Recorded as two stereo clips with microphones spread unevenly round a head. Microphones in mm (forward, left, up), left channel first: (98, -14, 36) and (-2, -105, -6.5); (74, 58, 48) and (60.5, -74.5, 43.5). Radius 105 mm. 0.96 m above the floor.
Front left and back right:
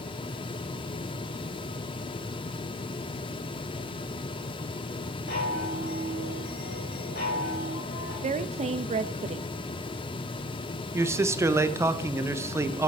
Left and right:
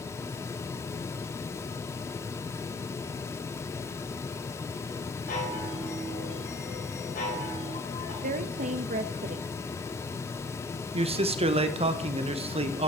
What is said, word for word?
Very plain bread pudding. Your sister lay talking in her sleep.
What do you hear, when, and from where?
5.3 s a chime: 65° left, 3 m
8.2 s a woman speaking: 115° right, 0.8 m
10.9 s a man speaking: 95° right, 0.8 m